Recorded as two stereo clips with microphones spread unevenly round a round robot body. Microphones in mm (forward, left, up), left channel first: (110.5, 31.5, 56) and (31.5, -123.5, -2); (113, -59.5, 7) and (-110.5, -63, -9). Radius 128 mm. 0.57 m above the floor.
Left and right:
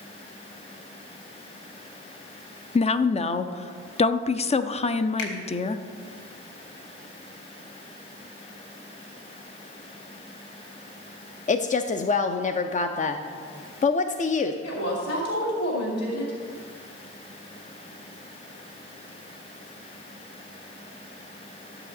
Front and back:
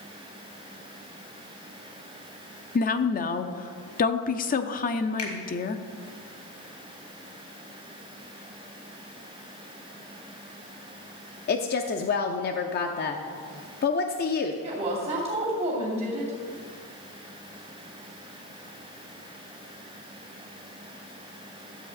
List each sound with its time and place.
2.8 s a woman speaking: 5° left, 0.7 m
5.2 s a finger snap: 35° left, 1.7 m
11.5 s a woman speaking: 10° left, 0.7 m
14.6 s a woman speaking: 115° left, 2.5 m